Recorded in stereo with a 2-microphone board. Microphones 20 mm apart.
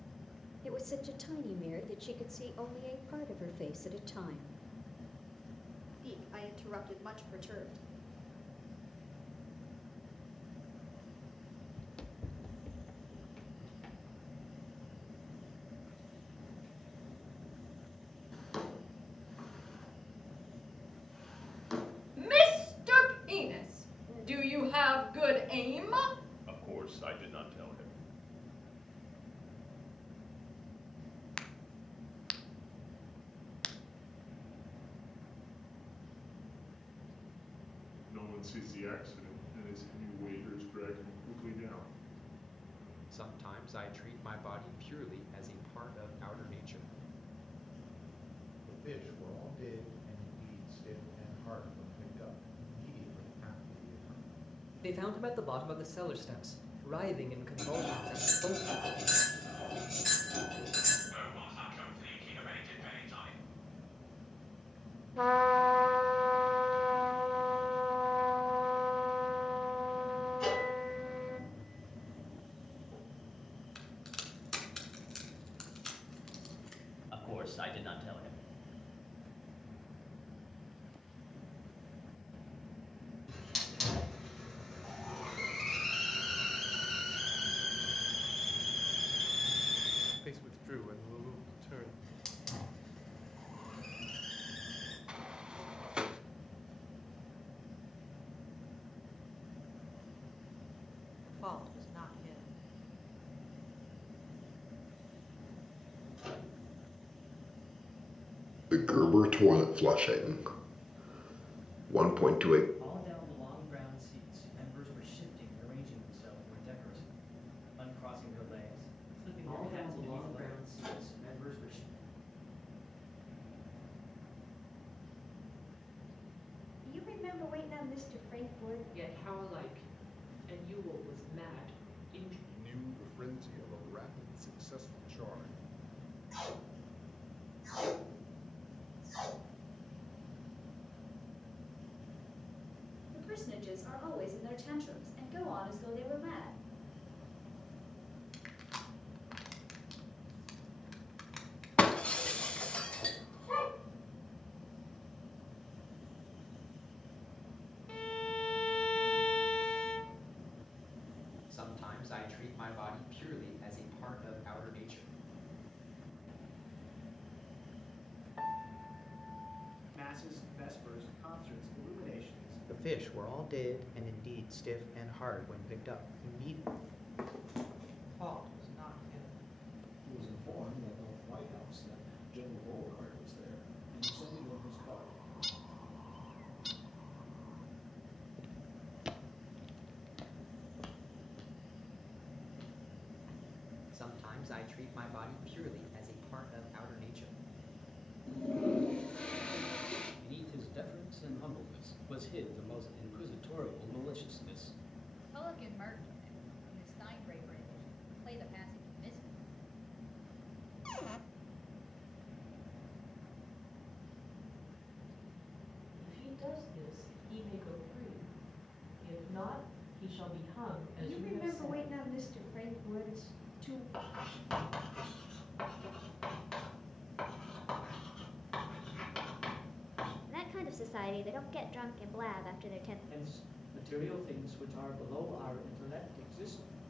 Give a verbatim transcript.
It was such a tiny mirror that she could see only a part of her face at a time. "Speak," I interrupted, much perturbed. Mister Penis, do you have good aim? Of course, I did not tell him. No one sees the accident, and his heavy waders drag him quickly down. Sometimes I treat my body purely as a part of outer nature. The fish were all dead and indeed stiff and hard when picked up immediately after the event. They found him at the bottom of the cellar steps, writhing in convulsions and foaming. Beaumont's not completely ready to pay, Johnny. Of course, I did not tell him. Face withdrew and Leloup turned. The fault was not his. The Gerber toilet flushing. one point two eight. All down the long brown seats, members were shifting and arranging themselves more decorously, uncrossing their legs, slipping their hats beneath long brown seats, members were shifting. Do you remember waiting on Mister Frankfurt? Yet how alike. And Ewell was mad. In- he knew the frenzy of a rapid, successful charge. The personages are always in their tantrums and go on as though they were mad. Sometimes I treat my body purely as a part of outer nature. Masses, vespers, concerts, illuminations. The fish were all dead and indeed stiff and hard when picked up immediately. The fault was not his. He was informed at the White House that General Beauregard was there and descended in his car. Sometimes I treat my body purely as a part of outer nature. Beneath his deference and humbleness was hid the most inquisitorial maliciousness. Pelican Merkin, in the Steingraber edition, play the passage in this book. If he does this, he may go free. If not, he shall be hung, as you, you remember have said. Waiting on Mister Frankfurt to... In that kind of society, they don't get drunk and blab after their tenth. Hence, material things which are below our intellect exist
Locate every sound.
0.6 s a woman speaking: 15° left (ahead or behind), 1.0 m
6.0 s a woman speaking: 30° right (ahead or behind), 1.1 m
11.8 s running footsteps: 55° left (ahead or behind), 0.5 m; by 17.6 s 15° left (ahead or behind), 6 m
18.3 s a drawer: 15° left (ahead or behind), 1.3 m
22.2 s a shout: 45° right (ahead or behind), 1.1 m
26.5 s a man speaking: 45° right (ahead or behind), 1.8 m
31.4 s a crack: 50° left (ahead or behind), 0.7 m
38.1 s a man speaking: 25° left (ahead or behind), 4 m
43.1 s a man speaking: 25° left (ahead or behind), 0.9 m
48.7 s a man speaking: 45° left (ahead or behind), 1.5 m
54.8 s a man speaking: 5° right (ahead or behind), 1.0 m
57.6 s cutlery clinking: 5° left (ahead or behind), 5 m
61.1 s whispering: 5° right (ahead or behind), 1.7 m
65.2 s a trumpet: 20° right (ahead or behind), 0.7 m
70.4 s a bell: 25° left (ahead or behind), 3.5 m
73.8 s a crack: 20° left (ahead or behind), 2 m
77.1 s a man speaking: 30° left (ahead or behind), 2.5 m
83.3 s a hiss: 5° left (ahead or behind), 3.5 m
90.2 s a man speaking: 10° right (ahead or behind), 0.9 m
92.0 s a hiss: 25° left (ahead or behind), 1.6 m
95.1 s a sliding door: 45° right (ahead or behind), 0.6 m
101.3 s a woman speaking: 10° left (ahead or behind), 1.0 m
106.2 s a microwave: 25° right (ahead or behind), 3.5 m
108.7 s a toilet flushing: 65° right (ahead or behind), 0.8 m
112.8 s a man speaking: centre (ahead or behind), 2.5 m
119.5 s a man speaking: 35° left (ahead or behind), 3.5 m
120.8 s a microwave: 10° right (ahead or behind), 3.5 m
126.8 s a woman speaking: 30° left (ahead or behind), 3 m
128.9 s a woman speaking: 5° right (ahead or behind), 5 m
132.5 s a man speaking: 35° right (ahead or behind), 1.2 m
136.3 s tape being pulled: 5° left (ahead or behind), 2.5 m
143.1 s a woman speaking: 5° right (ahead or behind), 5.5 m
148.3 s crushing: 5° left (ahead or behind), 1.4 m
151.8 s breaking glass: 80° left, 1.1 m
157.9 s a violin: 55° left (ahead or behind), 0.8 m
161.5 s a man speaking: 60° left (ahead or behind), 2.5 m
168.4 s a piano: 55° right (ahead or behind), 1.0 m
169.9 s a man speaking: 25° right (ahead or behind), 3 m
172.7 s a man speaking: 25° left (ahead or behind), 0.9 m
176.7 s running footsteps: 5° right (ahead or behind), 1.3 m; by 177.9 s centre (ahead or behind), 2.0 m
178.0 s a woman speaking: 5° right (ahead or behind), 2.5 m
180.1 s a man speaking: centre (ahead or behind), 4.5 m
184.0 s a bird: centre (ahead or behind), 0.6 m
188.4 s footsteps: 65° right (ahead or behind), 0.6 m; by 193.4 s 30° left (ahead or behind), 3 m
193.9 s a man speaking: 40° right (ahead or behind), 1.0 m
198.3 s a toilet flushing: 65° left (ahead or behind), 1.5 m
200.2 s a man speaking: 50° left (ahead or behind), 1.7 m
205.3 s a woman speaking: 30° left (ahead or behind), 1.6 m
210.8 s a cupboard door: 50° left (ahead or behind), 0.6 m
216.0 s a woman speaking: 35° right (ahead or behind), 3 m
221.0 s a woman speaking: 40° left (ahead or behind), 3 m
223.9 s writing: 30° left (ahead or behind), 3 m
230.3 s a woman speaking: 20° right (ahead or behind), 0.9 m
233.1 s a man speaking: 5° right (ahead or behind), 5 m